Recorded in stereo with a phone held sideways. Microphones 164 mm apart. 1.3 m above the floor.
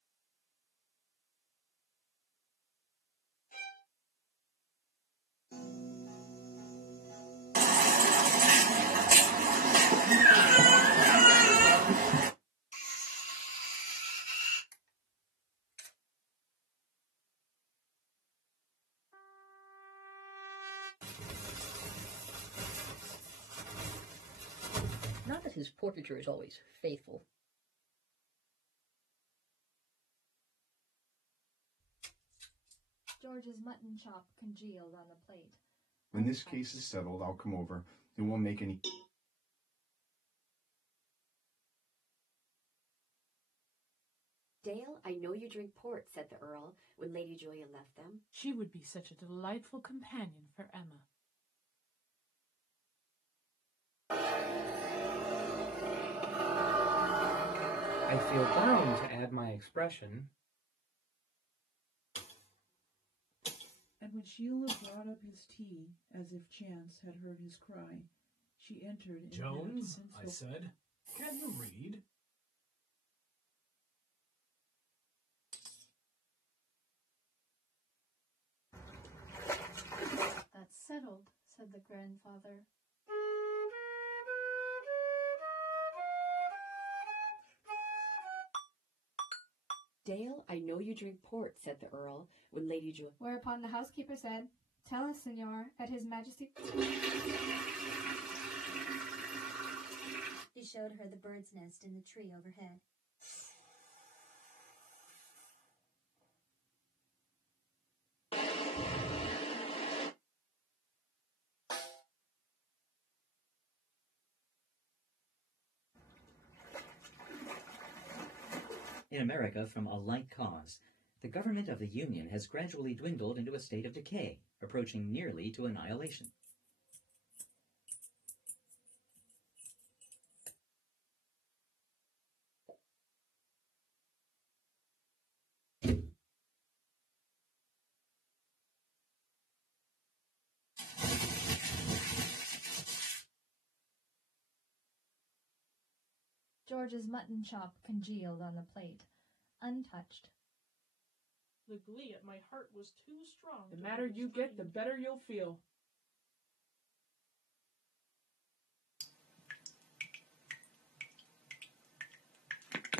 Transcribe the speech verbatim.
Not that his portraiture is always faithful. George's mutton chop congealed on the plate. When this case is settled, I'll come over. It won't make any... Dale, I know you drink port, said the Earl, when Lady Julia left them. She would be such a delightful companion for Emma. I feel bound to add my expression. And when Sheila brought up his tea, as if chance had heard his cry, she entered. In Jones, I said, can you read? That's settled, said the grandfather. Dale, I know you drink port, said the Earl, when Lady Julia... Whereupon the housekeeper said, tell us, Signor, at His Majesty... He showed her the bird's nest in the tree overhead. In America, from a like cause, the government of the Union has gradually dwindled into a state of decay, approaching nearly to annihilation. George's mutton chop congealed on the plate, untouched. The glee at my heart was too strong. The madder you get, the better you'll feel.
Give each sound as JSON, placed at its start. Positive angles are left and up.
{"t": 3.5, "sound": "a violin", "side_deg": 60, "distance_m": 0.6}
{"t": 5.5, "sound": "a piano", "side_deg": 80, "distance_m": 0.8}
{"t": 7.5, "sound": "a baby crying", "side_deg": -55, "distance_m": 0.8}
{"t": 12.7, "sound": "cutlery clinking", "side_deg": 45, "distance_m": 0.9}
{"t": 14.7, "sound": "a camera shutter", "side_deg": 85, "distance_m": 0.8}
{"t": 19.1, "sound": "a trumpet", "side_deg": -20, "distance_m": 0.5}
{"t": 21.0, "sound": "crumpling", "side_deg": -20, "distance_m": 1.4}
{"t": 25.2, "sound": "a man speaking", "side_deg": -85, "distance_m": 0.5}
{"t": 31.8, "sound": "a splash", "side_deg": 45, "distance_m": 1.2}
{"t": 33.2, "sound": "a woman speaking", "side_deg": 25, "distance_m": 1.0}
{"t": 36.1, "sound": "a man speaking", "side_deg": 25, "distance_m": 0.9}
{"t": 38.8, "sound": "a cowbell", "side_deg": 45, "distance_m": 0.7}
{"t": 44.6, "sound": "a woman speaking", "side_deg": -10, "distance_m": 1.0}
{"t": 48.3, "sound": "a woman speaking", "side_deg": 10, "distance_m": 0.7}
{"t": 54.1, "sound": "a zipper", "side_deg": -10, "distance_m": 0.9}
{"t": 58.1, "sound": "a man speaking", "side_deg": 65, "distance_m": 0.8}
{"t": 62.1, "sound": "a pop", "side_deg": 40, "distance_m": 0.6}
{"t": 64.0, "sound": "a woman speaking", "side_deg": 75, "distance_m": 0.6}
{"t": 69.3, "sound": "a man speaking", "side_deg": 40, "distance_m": 1.5}
{"t": 71.0, "sound": "a hiss", "side_deg": -50, "distance_m": 0.8}
{"t": 75.5, "sound": "a dropped coin", "side_deg": -25, "distance_m": 1.2}
{"t": 78.7, "sound": "a splash", "side_deg": 15, "distance_m": 0.5}
{"t": 80.5, "sound": "a woman speaking", "side_deg": 15, "distance_m": 1.4}
{"t": 83.1, "sound": "a flute", "side_deg": -15, "distance_m": 1.4}
{"t": 88.5, "sound": "a ringtone", "side_deg": 40, "distance_m": 0.6}
{"t": 90.1, "sound": "a woman speaking", "side_deg": 40, "distance_m": 0.5}
{"t": 93.2, "sound": "a woman speaking", "side_deg": 30, "distance_m": 1.6}
{"t": 96.6, "sound": "a toilet flushing", "side_deg": -5, "distance_m": 1.0}
{"t": 100.5, "sound": "a woman speaking", "side_deg": 20, "distance_m": 1.4}
{"t": 103.2, "sound": "breathing", "side_deg": 10, "distance_m": 1.6}
{"t": 108.3, "sound": "a drawer", "side_deg": 35, "distance_m": 0.6}
{"t": 111.7, "sound": "a snare drum", "side_deg": 25, "distance_m": 0.8}
{"t": 116.0, "sound": "a splash", "side_deg": 15, "distance_m": 0.6}
{"t": 119.1, "sound": "a man speaking", "side_deg": 65, "distance_m": 0.6}
{"t": 126.1, "sound": "keys jangling", "side_deg": 50, "distance_m": 0.7}
{"t": 132.7, "sound": "a pop", "side_deg": -55, "distance_m": 0.8}
{"t": 135.8, "sound": "a thud", "side_deg": 30, "distance_m": 1.0}
{"t": 140.8, "sound": "crumpling", "side_deg": 20, "distance_m": 1.8}
{"t": 146.7, "sound": "a woman speaking", "side_deg": 25, "distance_m": 0.6}
{"t": 151.7, "sound": "a woman speaking", "side_deg": 40, "distance_m": 1.5}
{"t": 153.7, "sound": "a woman speaking", "side_deg": 35, "distance_m": 0.9}
{"t": 159.0, "sound": "dripping", "side_deg": 5, "distance_m": 0.5}